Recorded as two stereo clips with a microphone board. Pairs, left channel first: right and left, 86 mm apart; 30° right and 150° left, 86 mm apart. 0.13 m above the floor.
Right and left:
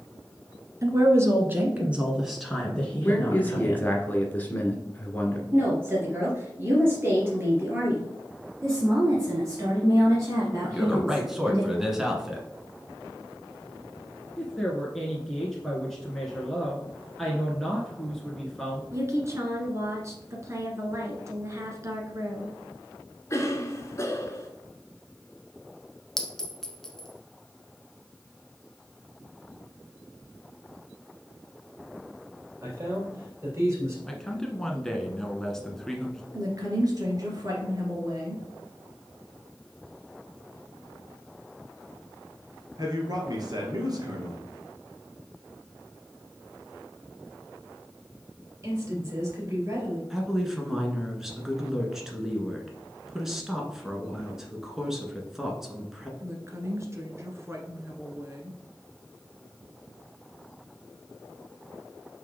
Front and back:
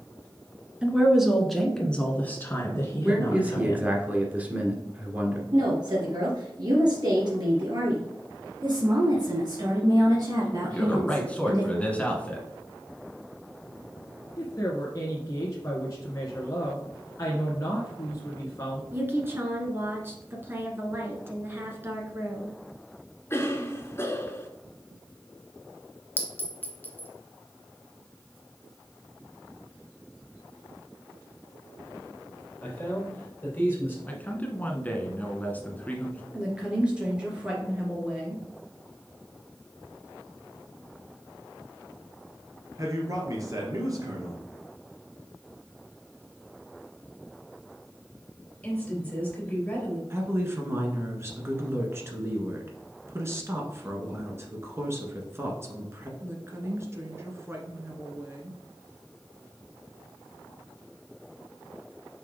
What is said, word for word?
And where was old Jenkins all this time that he Where is he exactly at this minute, I wonder? No, said the girl. You must stay to lead the army. This small incident started me on a chat about You're the right sort for this outfit. If there were any gauge by which to measure love, I know not whose would be found. Yuki-chan watched the play of the light in the half-dark room. I found that these must... I counted one day no less than three hundred. And the cunning stranger frightened him away. Have you brought me sad news, Colonel? Instances could be readily. Happily for my nerves, the good lurch to leeward put a stop for a while to the course of her thoughts on the present. The cunning stranger frightened him away.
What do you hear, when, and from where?
0.8 s a woman speaking: 80° left, 1.4 m; by 3.9 s 45° right, 1.6 m
3.0 s a man speaking: 150° right, 1.6 m
5.5 s a woman speaking: 150° left, 2.5 m
8.6 s a woman speaking: 135° left, 2.5 m
10.7 s a man speaking: 15° left, 1.4 m
14.4 s a woman speaking: 5° right, 1.4 m
18.9 s a woman speaking: 110° left, 1.5 m
23.3 s a cough: 65° right, 1.4 m
26.2 s a clink: 15° right, 0.8 m
32.6 s a man speaking: 35° left, 3 m
34.1 s a man speaking: 20° right, 1.0 m
36.3 s a woman speaking: 75° left, 2.5 m
42.8 s a man speaking: 110° left, 2 m
48.6 s a woman speaking: 40° left, 3 m
50.1 s a woman speaking: 175° left, 1.4 m
56.2 s a woman speaking: 120° left, 1.3 m